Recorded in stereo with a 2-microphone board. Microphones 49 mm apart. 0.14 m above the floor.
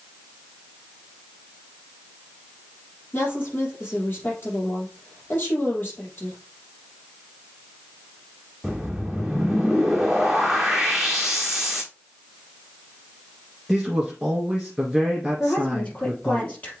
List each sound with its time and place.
3.1 s a woman speaking: 45° left (ahead or behind), 4 m
8.6 s a whoosh: 10° right (ahead or behind), 1.5 m
13.7 s a man speaking: 5° right (ahead or behind), 1.7 m
15.4 s a woman speaking: 30° left (ahead or behind), 3 m